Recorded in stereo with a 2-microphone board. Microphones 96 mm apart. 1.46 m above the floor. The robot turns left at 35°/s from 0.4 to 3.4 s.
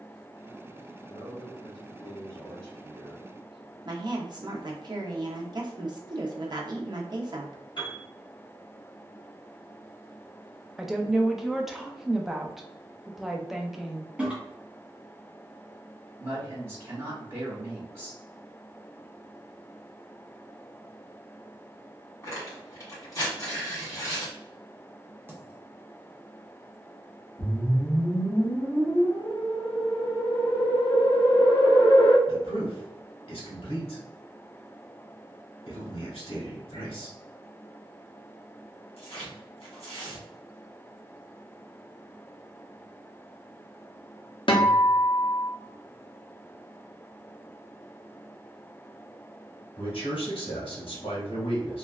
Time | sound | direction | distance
1.1 | a man speaking | 85° left | 1.1 m
3.9 | a woman speaking | 45° right (ahead or behind) | 0.8 m
7.8 | a piano | 60° left (ahead or behind) | 1.2 m
10.8 | a woman speaking | 5° right (ahead or behind) | 0.5 m
14.2 | a toilet flushing | 10° right (ahead or behind) | 0.8 m
16.2 | a woman speaking | 30° right (ahead or behind) | 1.2 m
22.2 | tearing paper | 35° left (ahead or behind) | 1.9 m
25.3 | a dropped coin | 20° right (ahead or behind) | 0.7 m
27.4 | a whoosh | 35° left (ahead or behind) | 1.3 m
32.3 | a man speaking | 85° left | 2.0 m
39.0 | tearing paper | 80° left | 1.4 m
44.5 | a guitar | 60° left (ahead or behind) | 0.6 m
49.8 | a man speaking | 75° left (ahead or behind) | 1.8 m